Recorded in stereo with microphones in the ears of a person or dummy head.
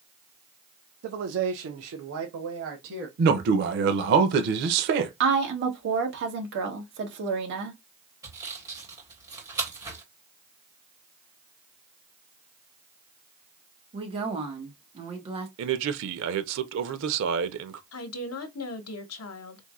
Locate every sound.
1.0 s a man speaking: 50° right (ahead or behind), 0.5 m; by 3.1 s 75° right (ahead or behind), 1.3 m
3.2 s a man speaking: 65° right (ahead or behind), 0.6 m
5.2 s a woman speaking: 55° right (ahead or behind), 1.2 m
8.2 s sawing: 15° right (ahead or behind), 1.8 m
13.9 s a woman speaking: 25° right (ahead or behind), 1.2 m
15.6 s a man speaking: 75° right (ahead or behind), 0.7 m
17.9 s a woman speaking: 80° left, 0.9 m